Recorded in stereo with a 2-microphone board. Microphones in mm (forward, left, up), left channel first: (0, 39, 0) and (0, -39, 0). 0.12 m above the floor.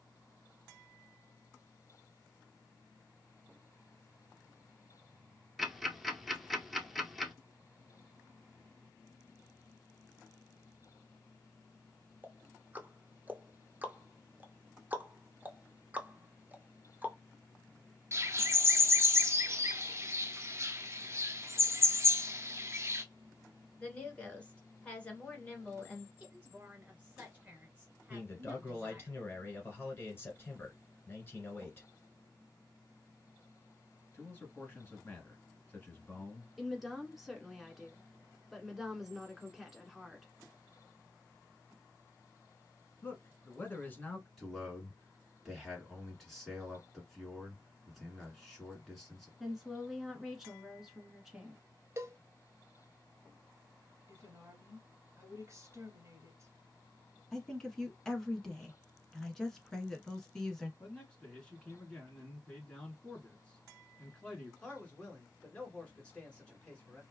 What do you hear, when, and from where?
5.6 s ticking: centre (ahead or behind), 0.6 m
12.2 s ticking: 20° right (ahead or behind), 0.7 m
18.1 s a bird: 35° right (ahead or behind), 0.6 m
23.8 s a woman speaking: 20° left (ahead or behind), 1.6 m
26.2 s a woman speaking: 20° right (ahead or behind), 2 m
28.1 s a man speaking: 25° left (ahead or behind), 1.6 m
34.1 s a man speaking: 25° left (ahead or behind), 1.3 m
36.6 s a woman speaking: centre (ahead or behind), 1.1 m
43.0 s a man speaking: 20° left (ahead or behind), 1.1 m
44.4 s a man speaking: centre (ahead or behind), 1.8 m
49.4 s a woman speaking: 5° right (ahead or behind), 1.2 m
52.0 s a cowbell: 35° right (ahead or behind), 0.6 m
54.1 s a woman speaking: 35° right (ahead or behind), 1.7 m
57.3 s a woman speaking: 5° left (ahead or behind), 1.1 m
60.8 s a man speaking: 10° left (ahead or behind), 1.2 m
64.6 s a man speaking: 15° left (ahead or behind), 1.7 m